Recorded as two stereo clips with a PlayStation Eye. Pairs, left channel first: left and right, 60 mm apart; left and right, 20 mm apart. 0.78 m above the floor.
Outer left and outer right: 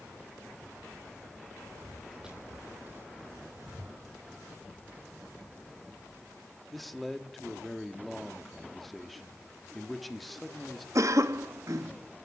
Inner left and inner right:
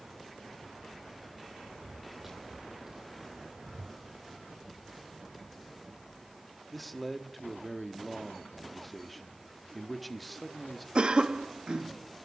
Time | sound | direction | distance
1.8 | footsteps | 5° right (ahead or behind) | 3.5 m
6.7 | a man speaking | centre (ahead or behind) | 1.4 m
10.9 | a cough | 55° right (ahead or behind) | 1.0 m